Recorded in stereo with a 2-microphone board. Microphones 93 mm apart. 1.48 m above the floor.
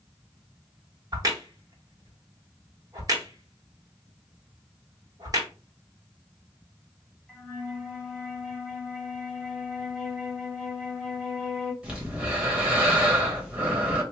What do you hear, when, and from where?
1.1 s a crack: 40° right (ahead or behind), 1.0 m
7.3 s a flute: 15° left (ahead or behind), 2 m
11.8 s breathing: 10° right (ahead or behind), 1.2 m